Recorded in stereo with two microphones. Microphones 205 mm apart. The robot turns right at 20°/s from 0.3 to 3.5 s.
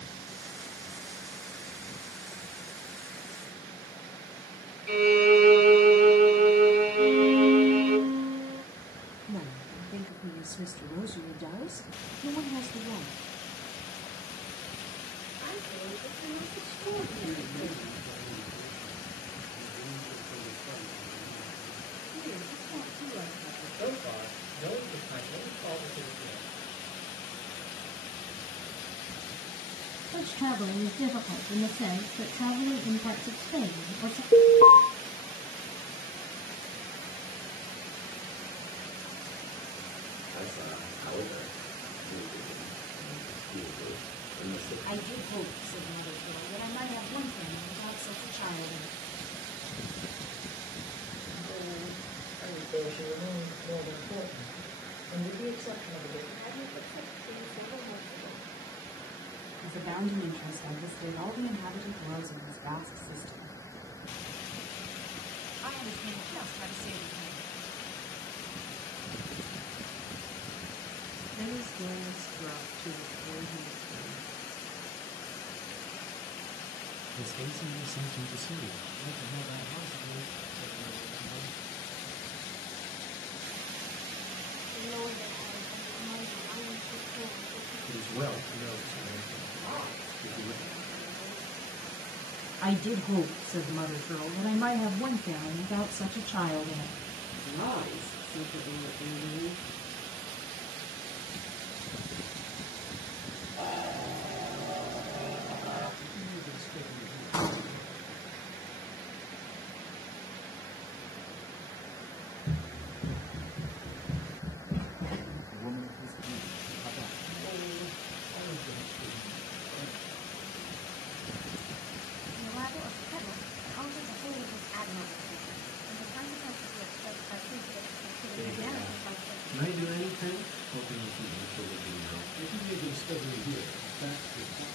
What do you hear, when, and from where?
4.9 s a violin: 45° right (ahead or behind), 1.2 m
7.0 s a violin: 30° right (ahead or behind), 1.0 m
9.3 s a woman speaking: 10° left (ahead or behind), 1.1 m
15.4 s a woman speaking: 40° left (ahead or behind), 6 m
17.2 s a man speaking: 55° left (ahead or behind), 4.5 m
22.1 s a woman speaking: 30° right (ahead or behind), 2.5 m
23.8 s a man speaking: 55° left (ahead or behind), 4 m
30.1 s a woman speaking: 25° left (ahead or behind), 1.8 m
34.3 s an alarm: 40° left (ahead or behind), 1.2 m
40.3 s a man speaking: 30° left (ahead or behind), 5.5 m
44.9 s a woman speaking: 40° left (ahead or behind), 1.9 m
51.3 s a man speaking: centre (ahead or behind), 3.5 m
52.7 s a woman speaking: centre (ahead or behind), 4 m
56.3 s a woman speaking: 35° left (ahead or behind), 6 m
59.6 s a woman speaking: 25° right (ahead or behind), 1.5 m
65.6 s a woman speaking: 5° right (ahead or behind), 1.5 m
71.4 s a woman speaking: centre (ahead or behind), 1.2 m
77.2 s a man speaking: centre (ahead or behind), 1.1 m
78.9 s a man speaking: 40° left (ahead or behind), 1.5 m
84.7 s a woman speaking: 15° right (ahead or behind), 1.2 m
87.9 s a man speaking: 10° right (ahead or behind), 1.9 m
89.5 s a woman speaking: 20° right (ahead or behind), 3.5 m
92.6 s a woman speaking: 5° left (ahead or behind), 2 m
97.5 s a woman speaking: 65° left (ahead or behind), 3 m
103.6 s a zipper: 40° right (ahead or behind), 3.5 m
106.0 s a man speaking: 50° left (ahead or behind), 1.9 m
107.3 s a gunshot: 20° left (ahead or behind), 0.6 m
112.5 s running footsteps: 40° left (ahead or behind), 2.5 m; by 115.4 s 15° left (ahead or behind), 4 m
115.5 s a man speaking: centre (ahead or behind), 1.1 m
117.2 s a man speaking: 65° left (ahead or behind), 5 m
122.4 s a woman speaking: 5° left (ahead or behind), 1.2 m
128.4 s a man speaking: 35° right (ahead or behind), 2 m
132.4 s a man speaking: 65° left (ahead or behind), 4 m